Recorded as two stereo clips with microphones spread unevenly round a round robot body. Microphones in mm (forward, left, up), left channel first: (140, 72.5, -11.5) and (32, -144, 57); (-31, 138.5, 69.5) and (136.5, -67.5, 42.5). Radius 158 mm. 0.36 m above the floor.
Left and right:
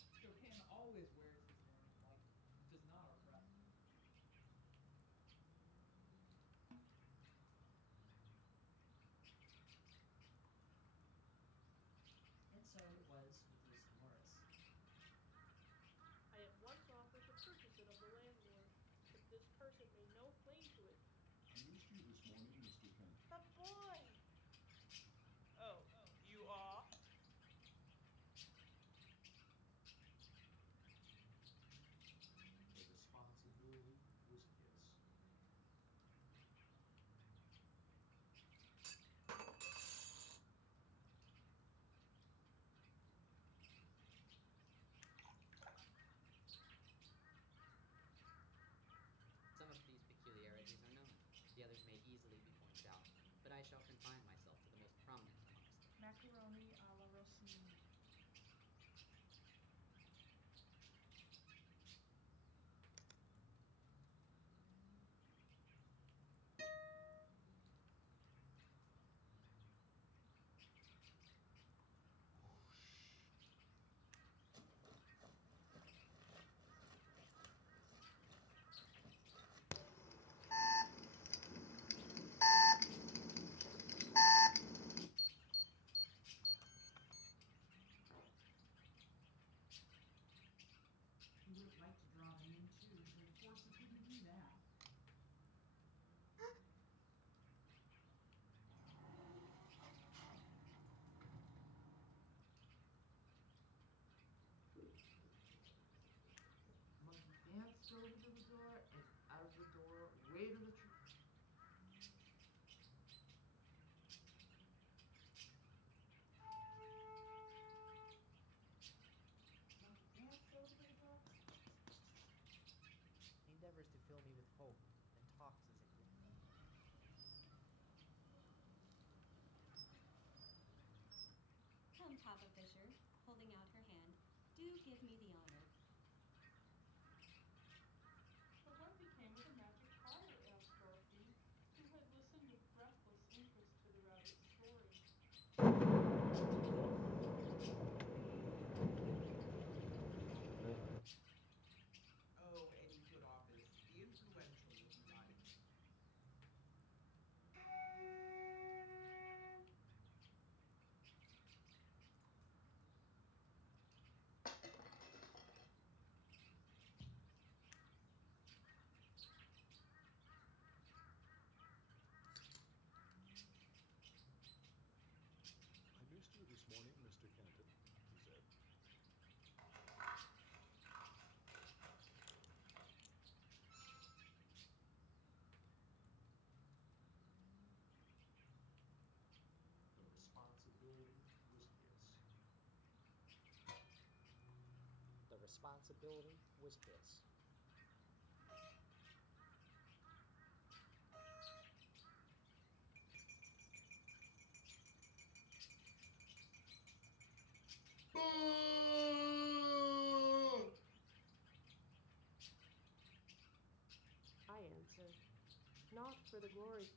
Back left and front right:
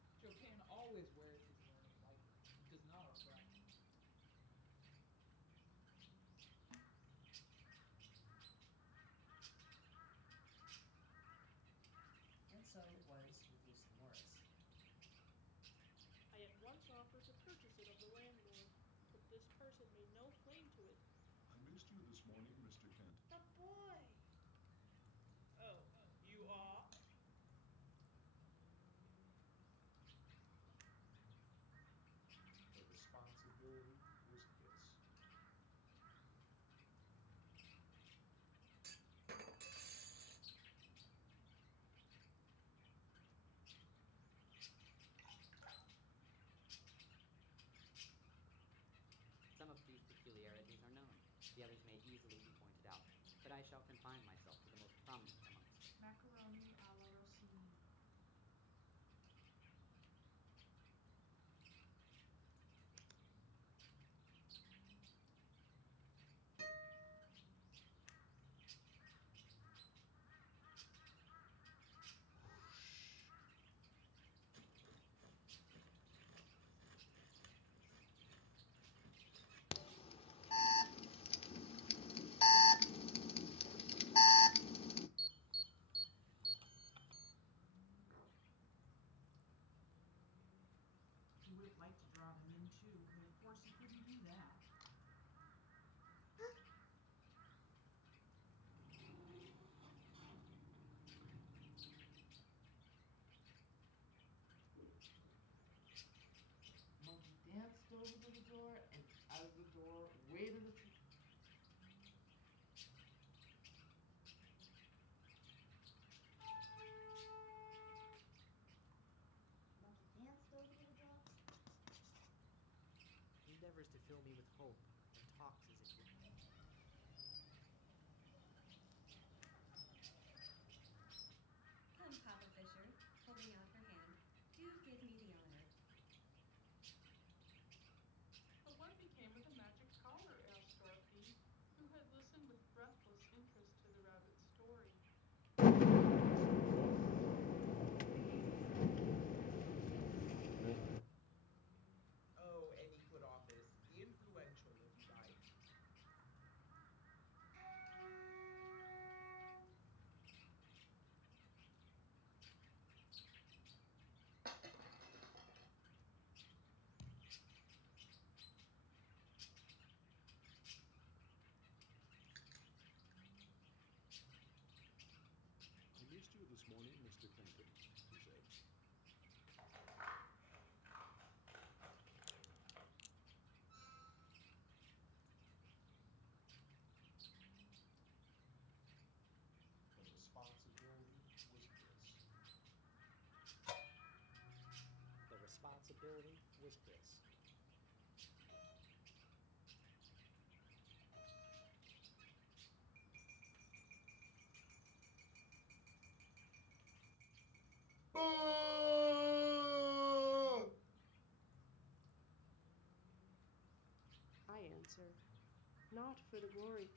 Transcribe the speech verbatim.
You know, Ken always wears his ring, like, does not oppress. And so it was with Lisa Morris. I at once offered to purchase it of the landlord, but this person made no claim to it. I missed you this morning, Mister Kent. The boy! Oh, you are? The responsibility was his. Some of these peculiarities are known. The others may easily be pointed out, but I shall confine myself to the most prominent amongst them. Macaroni a la Rossini. He would have liked to draw them in too, but of course he couldn't do that. Monkey danced over to the door and out of the door, way to the tree. Monkey danced over to the door. He endeavors to fill me with hope and talks as if he... Come, Papa Fisher, holding out her hand. Do give me the honor. But what became of the magic collar? Asked Dorothy, who had listened with breathless interest to the rabbit's story. Oh, any good office, the influential if you like. I missed you this morning, Mister Kenton, she said. The responsibility was his. The responsibility was his. I answered, not for the glory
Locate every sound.
0.2 s a woman speaking: 60° left, 6 m
6.7 s a snare drum: 50° right, 1.0 m
12.5 s a man speaking: 45° left, 7 m
16.3 s a woman speaking: 120° left, 1.3 m
21.5 s a man speaking: 175° left, 2.0 m
23.3 s laughter: 15° right, 2.0 m
26.9 s typing on a keyboard: 25° right, 3 m
32.7 s a man speaking: 85° left, 3 m
38.8 s a clunk: 95° right, 0.9 m
45.2 s dripping: 45° right, 3 m
49.6 s a man speaking: 105° right, 1.4 m
56.0 s a woman speaking: 65° right, 2.0 m
63.0 s a finger snap: 70° right, 1.0 m
66.6 s a guitar: 60° right, 5 m
72.3 s a whoosh: 140° left, 1.1 m
74.5 s a rattle: 35° right, 2 m
79.7 s an alarm: 75° left, 0.7 m
85.2 s an alarm: 10° left, 0.8 m
88.1 s a clink: straight ahead, 2.5 m
91.5 s a woman speaking: 115° left, 4.5 m
94.8 s a camera shutter: 155° right, 0.7 m
96.4 s a gasp: 150° right, 0.8 m
98.7 s a sliding door: 125° right, 0.7 m
104.8 s scissors: 140° left, 2 m
107.0 s a woman speaking: 70° left, 4 m
116.4 s a flute: 85° left, 5 m
119.8 s a woman speaking: 65° left, 6.5 m
121.3 s writing: 175° right, 1.0 m
123.5 s a man speaking: 135° left, 1.0 m
126.1 s a squeak: 165° right, 1.4 m
131.9 s a woman speaking: 5° left, 2.5 m
138.7 s a woman speaking: 170° left, 2.5 m
145.6 s a door slam: 100° left, 0.5 m
152.4 s a woman speaking: 85° left, 2.5 m
157.5 s a flute: 55° right, 2.5 m
164.4 s breaking glass: 5° left, 3.5 m
167.0 s a thud: 145° left, 2.5 m
172.2 s a crack: 10° right, 2.5 m
175.9 s a man speaking: 115° left, 1.0 m
179.6 s scissors: 130° right, 2 m
182.2 s a crack: 110° left, 0.8 m
183.7 s a squeak: 110° right, 4 m
190.0 s a man speaking: 55° left, 2.5 m
193.7 s a bell: 125° left, 0.6 m
195.3 s a man speaking: 35° right, 0.9 m
198.5 s a doorbell: 115° right, 5 m
202.9 s cutlery clinking: 40° right, 4.5 m
208.1 s a scream: 30° left, 2.5 m
214.5 s a woman speaking: 130° left, 0.9 m